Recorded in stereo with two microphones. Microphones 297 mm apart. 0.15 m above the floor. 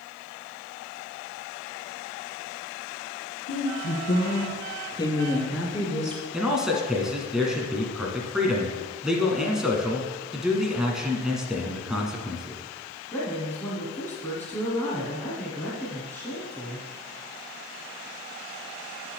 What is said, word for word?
In all such cases, there should be perfect freedom, legal and social, to do the action and stand the consequences. Redding is one of the first birds to arrive, and I neglected it shamefully.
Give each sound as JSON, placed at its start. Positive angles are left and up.
{"t": 3.5, "sound": "a woman speaking", "side_deg": 50, "distance_m": 2.5}
{"t": 6.3, "sound": "a man speaking", "side_deg": 0, "distance_m": 1.3}
{"t": 13.1, "sound": "a man speaking", "side_deg": 5, "distance_m": 1.8}